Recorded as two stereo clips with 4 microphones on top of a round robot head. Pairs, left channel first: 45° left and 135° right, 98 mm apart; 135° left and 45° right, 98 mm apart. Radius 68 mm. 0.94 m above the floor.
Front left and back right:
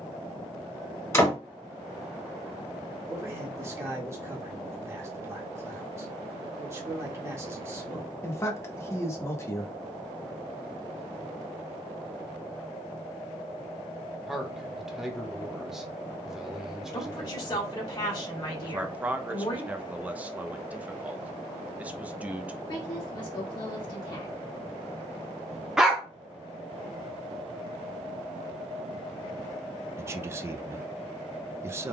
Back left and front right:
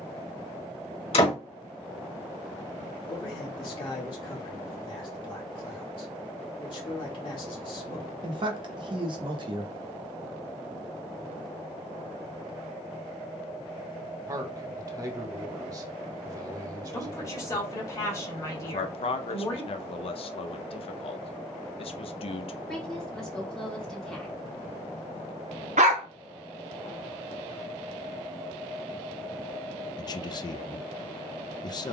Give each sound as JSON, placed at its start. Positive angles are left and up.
{"t": 1.1, "sound": "a door slam", "azimuth_deg": 110, "distance_m": 2.0}
{"t": 3.1, "sound": "a man speaking", "azimuth_deg": 165, "distance_m": 1.8}
{"t": 8.2, "sound": "a man speaking", "azimuth_deg": -15, "distance_m": 0.9}
{"t": 14.3, "sound": "a man speaking", "azimuth_deg": -50, "distance_m": 1.0}
{"t": 16.9, "sound": "a woman speaking", "azimuth_deg": 90, "distance_m": 1.6}
{"t": 18.6, "sound": "a man speaking", "azimuth_deg": 150, "distance_m": 0.6}
{"t": 22.7, "sound": "a woman speaking", "azimuth_deg": 50, "distance_m": 1.0}
{"t": 25.8, "sound": "a dog barking", "azimuth_deg": -50, "distance_m": 0.6}
{"t": 30.0, "sound": "a man speaking", "azimuth_deg": 170, "distance_m": 0.5}